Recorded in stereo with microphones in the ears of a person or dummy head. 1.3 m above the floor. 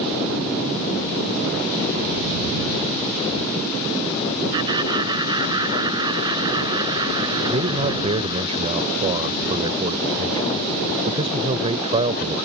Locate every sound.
4.5 s laughter: 20° right (ahead or behind)
7.5 s a man speaking: 35° right (ahead or behind)